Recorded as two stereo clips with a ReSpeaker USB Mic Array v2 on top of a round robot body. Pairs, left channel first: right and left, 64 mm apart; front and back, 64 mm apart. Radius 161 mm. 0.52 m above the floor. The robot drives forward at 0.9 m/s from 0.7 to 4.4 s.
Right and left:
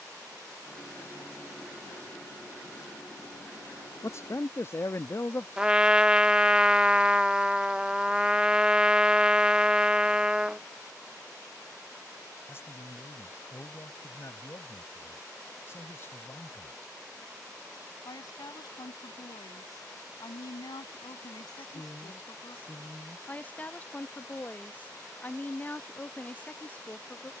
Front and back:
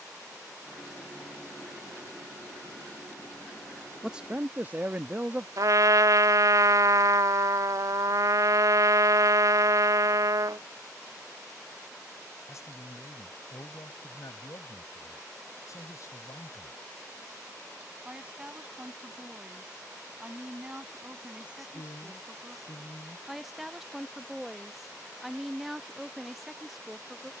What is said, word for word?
What strength is there in build of... Estimated Olga Kidnabievna sent us to Vanka. I established one for boys. I mean now to open a second school for girls. I established one for boys. I mean now to open a second school for girls.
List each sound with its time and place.
4.0 s a man speaking: 100° right; by 5.5 s 125° right
5.6 s a trumpet: 165° left
12.5 s a man speaking: 40° right
18.1 s a woman speaking: 110° right
21.6 s a woman speaking: 25° right
23.3 s a woman speaking: 100° right